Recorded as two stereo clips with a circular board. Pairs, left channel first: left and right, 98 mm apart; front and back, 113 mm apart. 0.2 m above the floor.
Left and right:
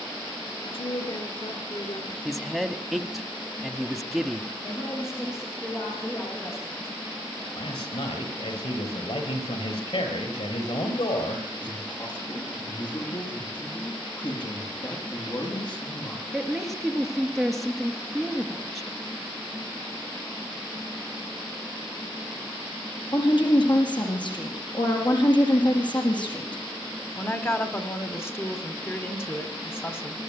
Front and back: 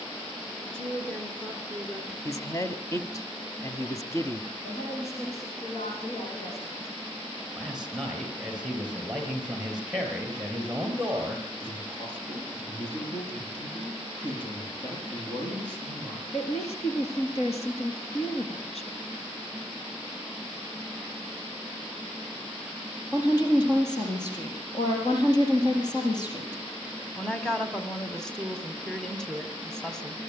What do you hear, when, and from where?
0.7 s a woman speaking: 80° left, 3 m
2.2 s a man speaking: straight ahead, 1.1 m
4.6 s a woman speaking: 30° left, 7 m
7.6 s a man speaking: 95° left, 5 m
11.6 s a man speaking: 50° left, 6.5 m
16.3 s a woman speaking: straight ahead, 3 m
23.1 s a woman speaking: 55° left, 4.5 m
27.1 s a woman speaking: 80° left, 1.6 m